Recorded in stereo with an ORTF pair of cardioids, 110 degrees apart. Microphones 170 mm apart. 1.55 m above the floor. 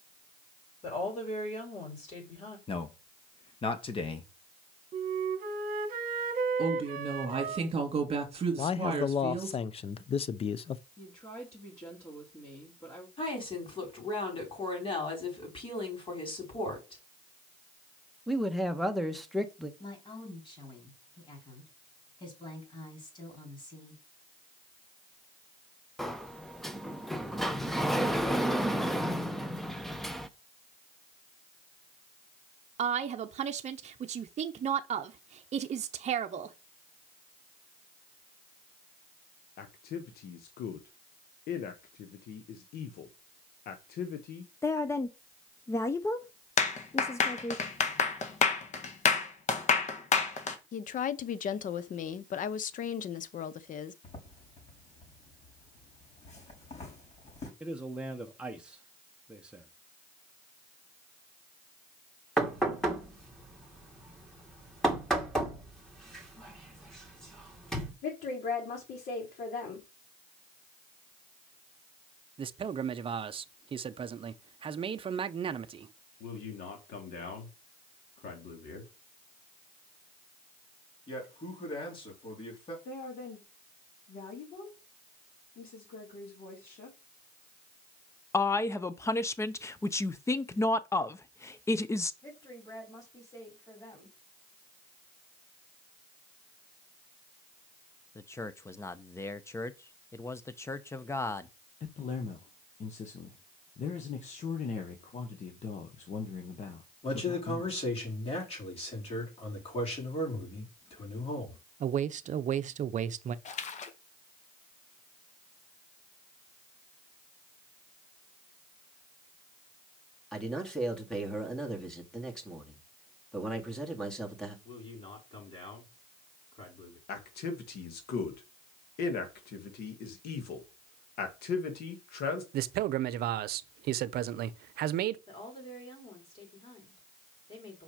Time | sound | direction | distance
0.8 | a woman speaking | 40° left | 4.5 m
2.7 | a man speaking | 35° left | 1.6 m
4.9 | a flute | 55° right | 1.3 m
6.6 | a woman speaking | 35° right | 2.5 m
8.6 | a man speaking | 35° left | 0.6 m
11.0 | a woman speaking | 20° left | 3 m
13.2 | a woman speaking | 30° left | 5 m
18.3 | a man speaking | straight ahead | 1.3 m
19.8 | a woman speaking | 30° left | 4.5 m
26.0 | a sliding door | straight ahead | 0.8 m
32.8 | a woman speaking | 40° right | 0.8 m
39.6 | a man speaking | 65° left | 1.1 m
44.6 | a woman speaking | 15° left | 0.6 m
46.6 | a clap | 45° left | 1.4 m
50.7 | a woman speaking | 50° left | 0.8 m
54.0 | footsteps | 40° left | 5 m
57.6 | a man speaking | 5° right | 1.0 m
62.4 | knocking | 5° left | 2.5 m
68.0 | a woman speaking | 65° left | 4 m
72.4 | a man speaking | 30° right | 0.7 m
76.2 | a man speaking | 65° left | 3 m
81.1 | a man speaking | 30° left | 3.5 m
82.8 | a woman speaking | 60° left | 4 m
88.3 | a woman speaking | 15° left | 0.7 m
92.2 | a woman speaking | 25° left | 4 m
98.2 | a man speaking | 15° left | 0.9 m
101.8 | a man speaking | 45° left | 1.4 m
107.0 | a man speaking | 35° left | 4.5 m
111.8 | a man speaking | 45° right | 0.7 m
113.5 | a splash | 45° left | 1.1 m
120.3 | a man speaking | 5° left | 2.5 m
124.7 | a man speaking | 30° left | 5 m
127.1 | a man speaking | 70° left | 2 m
132.5 | a man speaking | 70° right | 0.7 m
135.3 | a woman speaking | 30° left | 4.5 m